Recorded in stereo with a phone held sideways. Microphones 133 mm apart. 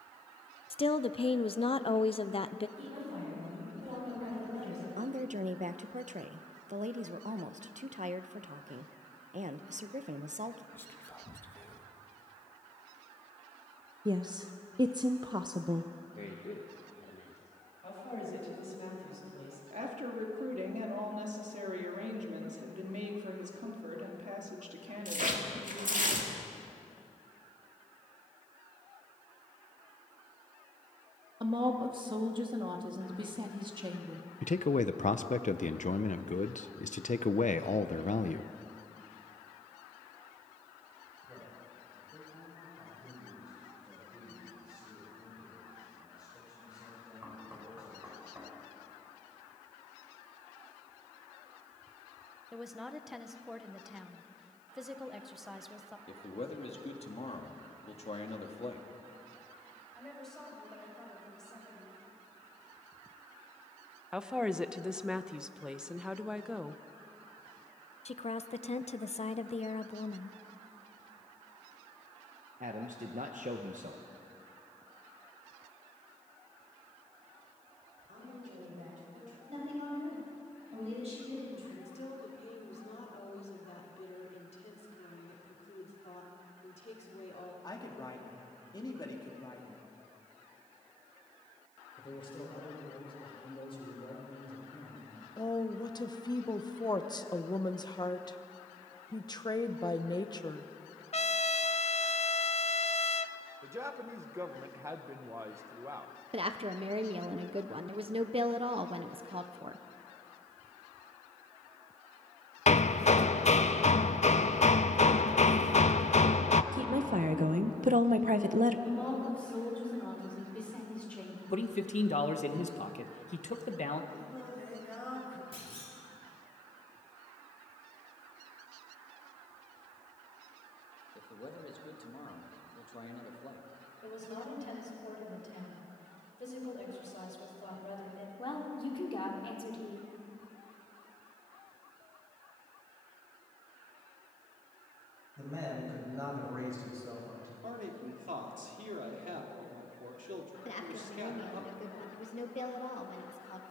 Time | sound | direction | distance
0.7 | a woman speaking | 45° left (ahead or behind) | 0.6 m
2.8 | a woman speaking | 60° right (ahead or behind) | 9.5 m
5.0 | a woman speaking | 65° right (ahead or behind) | 0.7 m
10.7 | whispering | 15° left (ahead or behind) | 1.2 m
14.1 | a woman speaking | 35° right (ahead or behind) | 0.5 m
16.1 | a man speaking | 55° left (ahead or behind) | 1.2 m
17.8 | a woman speaking | 50° left (ahead or behind) | 6.5 m
19.7 | a woman speaking | 65° right (ahead or behind) | 2.5 m
25.1 | tearing paper | 80° right | 2 m
31.4 | a woman speaking | 35° right (ahead or behind) | 1.8 m
34.4 | a man speaking | 70° left (ahead or behind) | 0.6 m
41.3 | a man speaking | 10° right (ahead or behind) | 7 m
47.2 | knocking | 15° right (ahead or behind) | 5 m
52.5 | a woman speaking | centre (ahead or behind) | 1.1 m
56.1 | a man speaking | 50° left (ahead or behind) | 1.8 m
60.0 | a woman speaking | 5° left (ahead or behind) | 5.5 m
64.1 | a woman speaking | 5° right (ahead or behind) | 0.7 m
68.0 | a woman speaking | 55° left (ahead or behind) | 0.7 m
72.6 | a man speaking | 80° right | 1.0 m
78.1 | a woman speaking | 80° right | 7.5 m
79.5 | a woman speaking | 55° right (ahead or behind) | 7.5 m
81.8 | a woman speaking | 55° left (ahead or behind) | 4 m
87.6 | a man speaking | 30° left (ahead or behind) | 2 m
92.0 | a man speaking | 40° left (ahead or behind) | 5.5 m
95.4 | a woman speaking | 30° left (ahead or behind) | 1.1 m
101.1 | a trumpet | 55° left (ahead or behind) | 0.6 m
103.6 | a man speaking | 20° right (ahead or behind) | 1.3 m
106.3 | a woman speaking | 45° right (ahead or behind) | 0.8 m
112.7 | hammering | 60° left (ahead or behind) | 0.6 m
116.7 | a woman speaking | 85° right | 0.9 m
118.8 | a woman speaking | 10° left (ahead or behind) | 4.5 m
121.5 | a man speaking | 65° left (ahead or behind) | 1.3 m
124.1 | singing | 10° left (ahead or behind) | 4.5 m
125.5 | a clunk | 50° right (ahead or behind) | 4.5 m
131.2 | a man speaking | 40° left (ahead or behind) | 1.8 m
134.0 | a woman speaking | 70° left (ahead or behind) | 5.5 m
138.4 | a woman speaking | 40° left (ahead or behind) | 3 m
145.4 | a man speaking | 25° right (ahead or behind) | 7 m
147.6 | a man speaking | 80° right | 2.5 m
150.7 | a woman speaking | 60° left (ahead or behind) | 2.5 m